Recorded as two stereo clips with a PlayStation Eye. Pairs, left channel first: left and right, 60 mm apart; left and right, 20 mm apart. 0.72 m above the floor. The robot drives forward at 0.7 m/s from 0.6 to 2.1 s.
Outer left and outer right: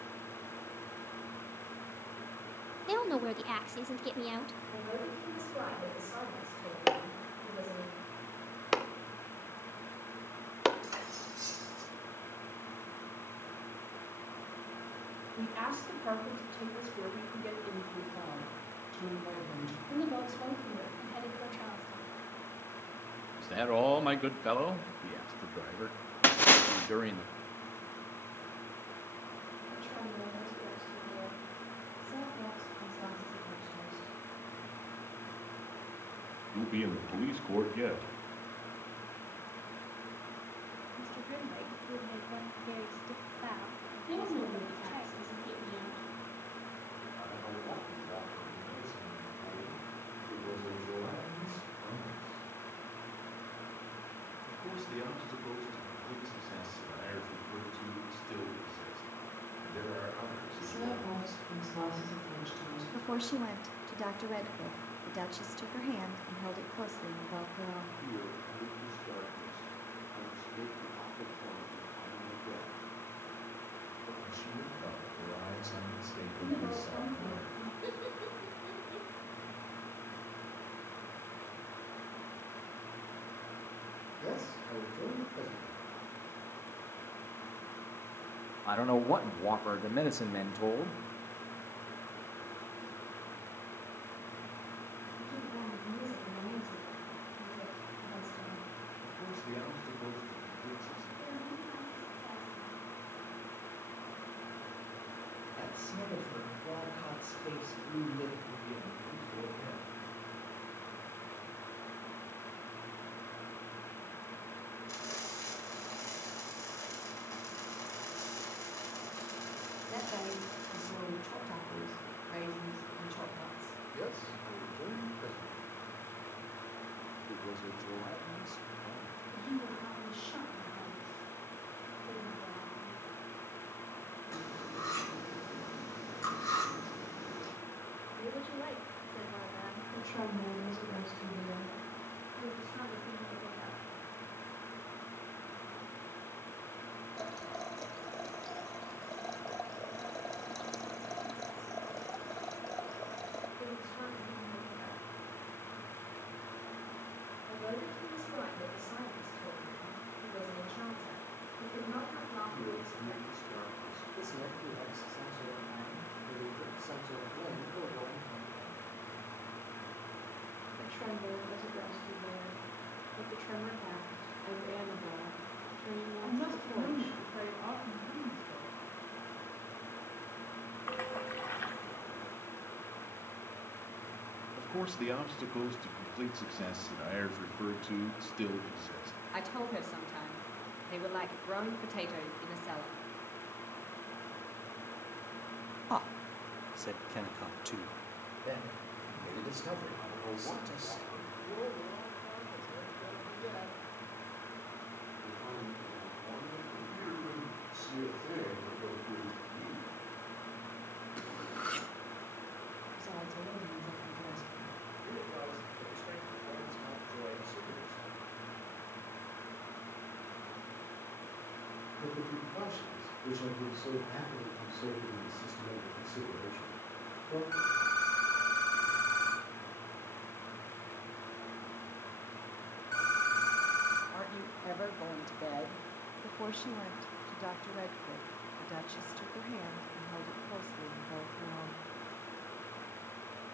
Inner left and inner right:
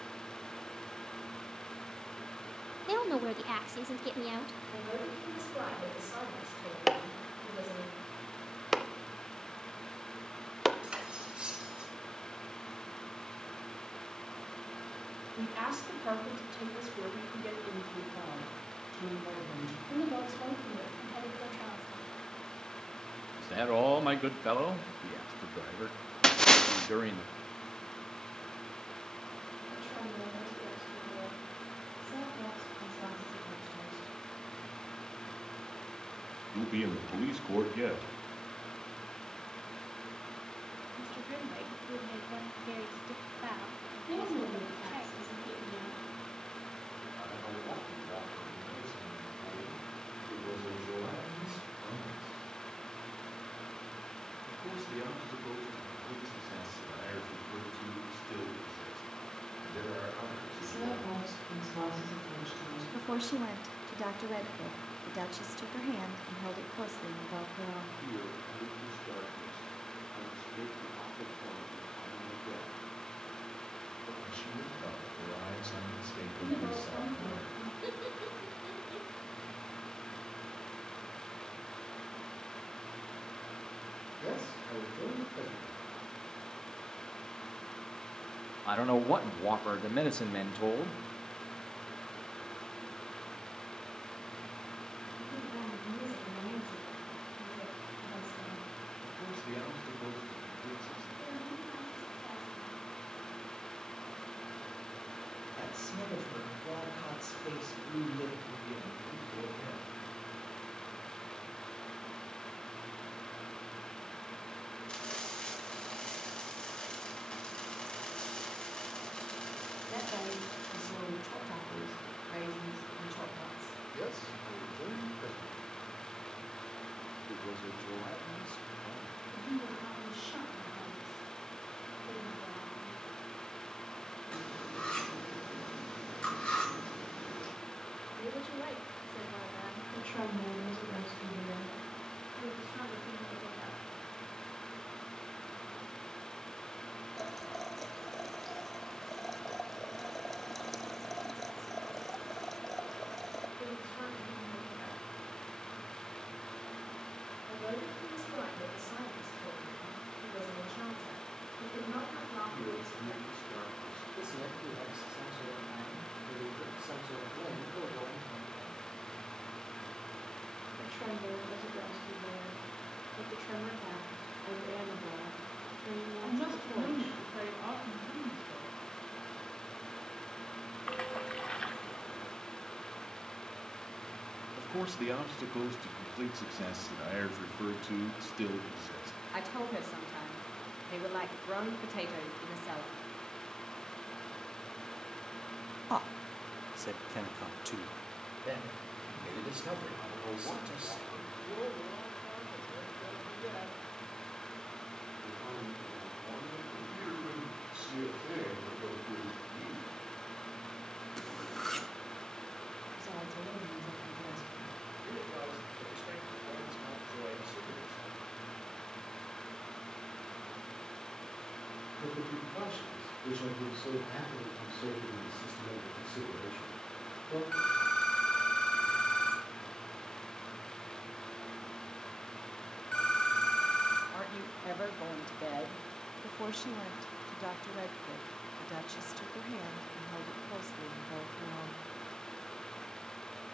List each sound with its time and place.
2.9 s a woman speaking: 5° right (ahead or behind), 0.5 m
4.7 s a man speaking: 40° right (ahead or behind), 6 m
6.9 s chopping: 5° left (ahead or behind), 0.7 m
10.8 s cutlery clinking: 80° right, 4.5 m
15.4 s a woman speaking: 30° right (ahead or behind), 4 m
17.9 s a woman speaking: centre (ahead or behind), 4.5 m
19.9 s a woman speaking: centre (ahead or behind), 5 m
23.4 s a man speaking: 5° right (ahead or behind), 0.7 m
26.2 s a splash: 30° left (ahead or behind), 0.6 m
29.7 s a woman speaking: 15° right (ahead or behind), 6.5 m
32.0 s a woman speaking: 20° left (ahead or behind), 5 m
36.5 s a man speaking: 30° right (ahead or behind), 1.1 m
41.0 s a woman speaking: 55° right (ahead or behind), 1.6 m
44.1 s a woman speaking: 20° left (ahead or behind), 7.5 m
47.1 s a man speaking: 55° left (ahead or behind), 3.5 m
50.3 s a man speaking: 45° right (ahead or behind), 3.5 m
54.5 s a man speaking: 5° left (ahead or behind), 4.5 m
60.6 s a woman speaking: 5° left (ahead or behind), 5.5 m
62.9 s a woman speaking: 5° right (ahead or behind), 0.8 m
68.0 s a man speaking: 60° left (ahead or behind), 2.5 m
74.2 s a man speaking: 60° left (ahead or behind), 3.5 m
76.4 s a woman speaking: 55° left (ahead or behind), 4 m
77.8 s laughter: 40° right (ahead or behind), 1.1 m
84.2 s a man speaking: 75° left (ahead or behind), 3.5 m
88.7 s a man speaking: 50° left (ahead or behind), 0.7 m
95.2 s a woman speaking: 85° left, 8 m
99.0 s a man speaking: 55° left (ahead or behind), 4 m
101.2 s a woman speaking: 15° right (ahead or behind), 4 m
105.6 s a woman speaking: 30° left (ahead or behind), 4.5 m
108.5 s a man speaking: 25° right (ahead or behind), 4 m
114.9 s frying: 60° left (ahead or behind), 3 m
119.9 s a woman speaking: 15° left (ahead or behind), 7 m
123.9 s a man speaking: 25° left (ahead or behind), 2 m
127.3 s a man speaking: 70° left (ahead or behind), 1.3 m
129.3 s a woman speaking: centre (ahead or behind), 6 m
134.3 s cutlery clinking: 60° left (ahead or behind), 7 m
138.2 s a woman speaking: 30° left (ahead or behind), 3 m
139.9 s a woman speaking: 85° left, 6 m
142.4 s a woman speaking: 50° right (ahead or behind), 2 m
147.2 s boiling: 5° left (ahead or behind), 0.7 m
153.6 s a woman speaking: 85° left, 6.5 m
157.5 s a man speaking: 20° left (ahead or behind), 6.5 m
162.5 s a man speaking: 75° left (ahead or behind), 6.5 m
164.2 s a man speaking: 55° right (ahead or behind), 2.5 m
170.8 s a woman speaking: 5° right (ahead or behind), 3 m
176.2 s a woman speaking: 45° right (ahead or behind), 3.5 m
180.9 s a splash: 45° left (ahead or behind), 0.8 m
184.6 s a man speaking: 15° right (ahead or behind), 1.0 m
189.3 s a woman speaking: 5° left (ahead or behind), 1.3 m
195.9 s a man speaking: 10° right (ahead or behind), 0.5 m
198.4 s a man speaking: 70° right (ahead or behind), 2.5 m
200.0 s a man speaking: 30° left (ahead or behind), 2 m
201.4 s a woman speaking: 65° left (ahead or behind), 2 m
205.2 s a man speaking: 30° right (ahead or behind), 4 m
206.7 s a man speaking: 60° right (ahead or behind), 6.5 m
211.2 s cutlery clinking: 20° left (ahead or behind), 1.0 m
212.9 s a woman speaking: 10° left (ahead or behind), 3 m
215.0 s a man speaking: 50° right (ahead or behind), 3.5 m
222.0 s a man speaking: 65° left (ahead or behind), 4 m
227.5 s a phone ringing: 65° left (ahead or behind), 2 m
234.1 s a woman speaking: 55° left (ahead or behind), 1.0 m
236.2 s a woman speaking: 20° left (ahead or behind), 0.7 m